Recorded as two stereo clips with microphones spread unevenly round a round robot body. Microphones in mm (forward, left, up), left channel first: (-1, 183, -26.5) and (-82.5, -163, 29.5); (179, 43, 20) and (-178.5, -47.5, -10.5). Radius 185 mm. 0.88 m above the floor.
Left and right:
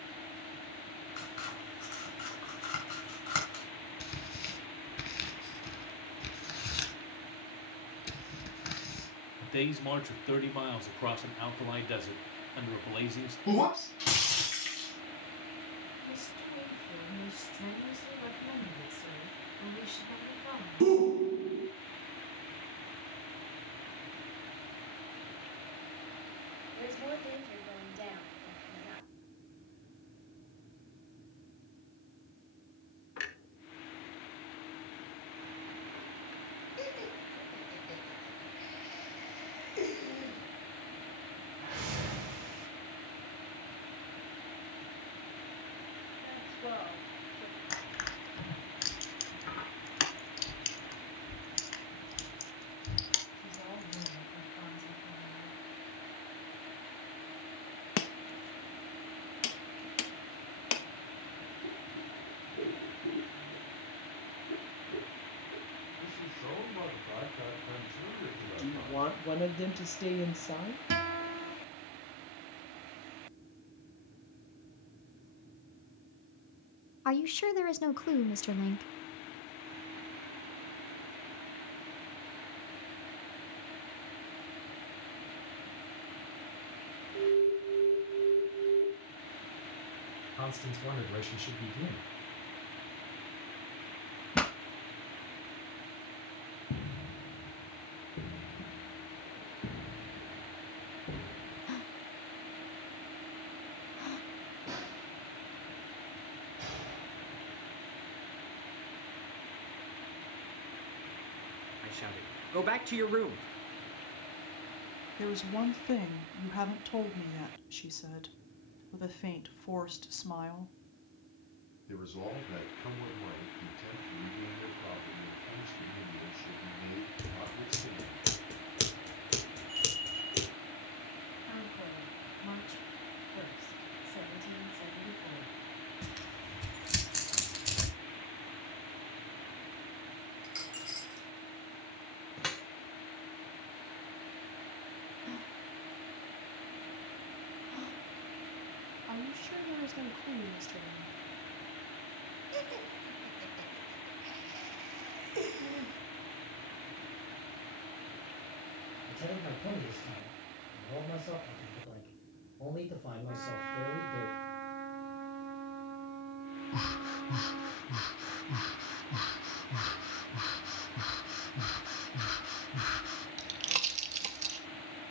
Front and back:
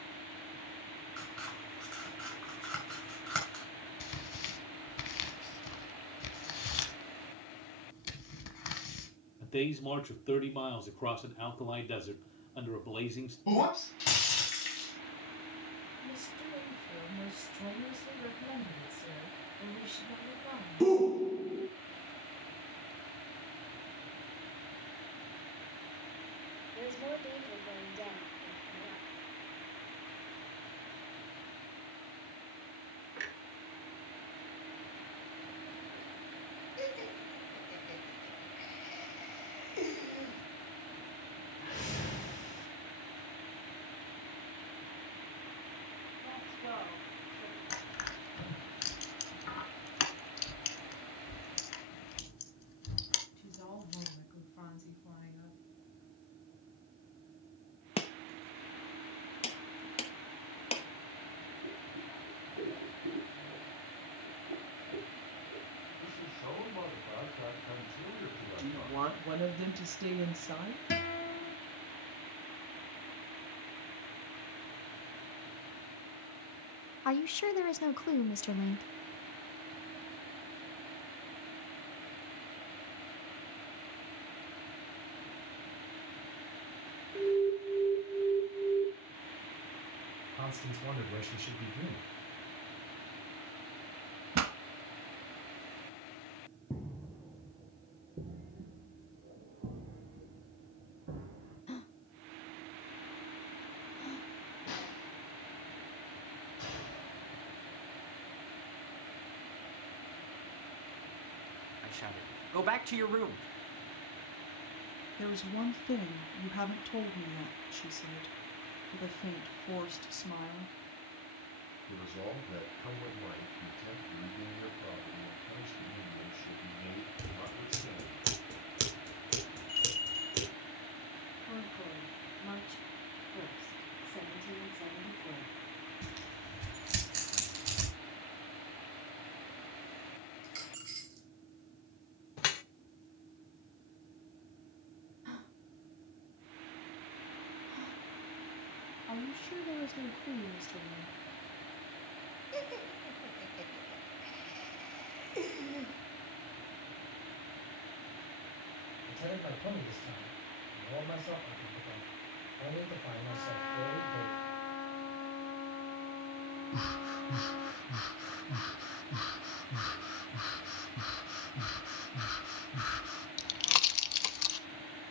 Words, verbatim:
A day's march of thirty miles across an alkali desert under a blazing... Whoops! Mister Wingfield most strenuously recommended it, sir, or we should not have gone. There's more danger going down than coming up. Let's go. Tis all war with bonds and foreign. This is shown by the fact that anterior to that... Do you document, want one of them to stay inside? Are you sure there is no clue, Mister Link? Constance wondered where she should begin. I shouted, "Go back to your room!" "There is one thing you haven't told me yet," she said, with a faint, forced smile. They resolved that, come what might, the attempt to regain their property and punish the Indians should be made, notwithstanding. Concord, March first, seventeen seventy-four. Are you sure there is no clue, Mister Link? I tethered my pony this time and rolled myself out into the blanket, only to find myself fully baked.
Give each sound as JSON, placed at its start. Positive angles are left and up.
{"t": 1.2, "sound": "scissors", "azimuth_deg": 100, "distance_m": 6.0}
{"t": 4.0, "sound": "tearing paper", "azimuth_deg": 10, "distance_m": 1.4}
{"t": 9.4, "sound": "a man speaking", "azimuth_deg": 90, "distance_m": 1.9}
{"t": 13.5, "sound": "breaking glass", "azimuth_deg": 20, "distance_m": 3.5}
{"t": 16.0, "sound": "a woman speaking", "azimuth_deg": 115, "distance_m": 6.5}
{"t": 20.8, "sound": "a shout", "azimuth_deg": -85, "distance_m": 0.7}
{"t": 26.8, "sound": "a woman speaking", "azimuth_deg": -75, "distance_m": 4.0}
{"t": 33.2, "sound": "a clunk", "azimuth_deg": 130, "distance_m": 1.1}
{"t": 36.8, "sound": "laughter", "azimuth_deg": 10, "distance_m": 4.0}
{"t": 41.6, "sound": "a whoosh", "azimuth_deg": -60, "distance_m": 2.5}
{"t": 46.2, "sound": "a woman speaking", "azimuth_deg": 140, "distance_m": 4.5}
{"t": 47.7, "sound": "crushing", "azimuth_deg": 40, "distance_m": 1.7}
{"t": 53.4, "sound": "a woman speaking", "azimuth_deg": 55, "distance_m": 4.5}
{"t": 58.0, "sound": "chopping", "azimuth_deg": 90, "distance_m": 0.8}
{"t": 61.6, "sound": "boiling", "azimuth_deg": 15, "distance_m": 6.0}
{"t": 66.0, "sound": "a man speaking", "azimuth_deg": 50, "distance_m": 2.5}
{"t": 68.6, "sound": "a woman speaking", "azimuth_deg": 145, "distance_m": 1.3}
{"t": 70.9, "sound": "a guitar", "azimuth_deg": -50, "distance_m": 1.7}
{"t": 77.0, "sound": "a woman speaking", "azimuth_deg": 55, "distance_m": 0.6}
{"t": 87.2, "sound": "an alarm", "azimuth_deg": -95, "distance_m": 2.5}
{"t": 90.4, "sound": "a man speaking", "azimuth_deg": 130, "distance_m": 4.5}
{"t": 94.3, "sound": "a pop", "azimuth_deg": 160, "distance_m": 1.3}
{"t": 96.7, "sound": "footsteps", "azimuth_deg": 95, "distance_m": 1.3}
{"t": 101.7, "sound": "a gasp", "azimuth_deg": 90, "distance_m": 0.7}
{"t": 104.7, "sound": "a snare drum", "azimuth_deg": -20, "distance_m": 1.4}
{"t": 106.6, "sound": "a gunshot", "azimuth_deg": -40, "distance_m": 3.5}
{"t": 111.8, "sound": "a man speaking", "azimuth_deg": -165, "distance_m": 1.5}
{"t": 115.2, "sound": "a woman speaking", "azimuth_deg": 70, "distance_m": 1.3}
{"t": 121.9, "sound": "a man speaking", "azimuth_deg": 60, "distance_m": 6.5}
{"t": 127.2, "sound": "scissors", "azimuth_deg": 135, "distance_m": 3.0}
{"t": 129.7, "sound": "a bell", "azimuth_deg": 5, "distance_m": 4.0}
{"t": 131.4, "sound": "a woman speaking", "azimuth_deg": 100, "distance_m": 7.0}
{"t": 136.0, "sound": "tearing paper", "azimuth_deg": 165, "distance_m": 5.0}
{"t": 140.4, "sound": "a dropped coin", "azimuth_deg": 175, "distance_m": 4.5}
{"t": 142.4, "sound": "dripping", "azimuth_deg": -10, "distance_m": 0.7}
{"t": 145.2, "sound": "a gasp", "azimuth_deg": 155, "distance_m": 5.5}
{"t": 149.1, "sound": "a woman speaking", "azimuth_deg": -65, "distance_m": 1.7}
{"t": 152.5, "sound": "laughter", "azimuth_deg": -75, "distance_m": 1.2}
{"t": 159.1, "sound": "a man speaking", "azimuth_deg": 10, "distance_m": 4.5}
{"t": 163.3, "sound": "a trumpet", "azimuth_deg": -40, "distance_m": 0.5}
{"t": 166.7, "sound": "breathing", "azimuth_deg": 50, "distance_m": 1.0}
{"t": 173.4, "sound": "a pop", "azimuth_deg": -30, "distance_m": 0.6}